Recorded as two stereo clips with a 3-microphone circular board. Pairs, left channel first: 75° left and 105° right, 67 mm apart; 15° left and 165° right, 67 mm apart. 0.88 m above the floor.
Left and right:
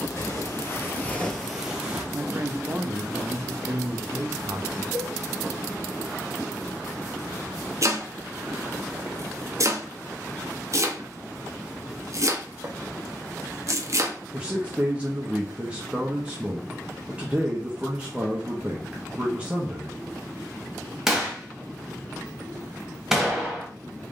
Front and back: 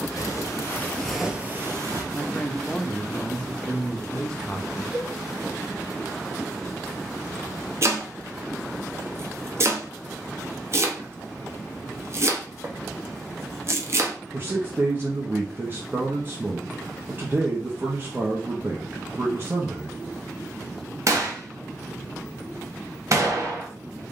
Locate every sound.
0.2 s footsteps: 30° left, 1.5 m; by 2.0 s 175° right, 1.4 m
2.1 s a man speaking: 60° right, 0.5 m
4.9 s a cowbell: 10° left, 1.3 m
7.8 s chopping: 130° right, 0.7 m
14.3 s a man speaking: 165° right, 0.8 m
21.1 s a gunshot: 170° left, 1.0 m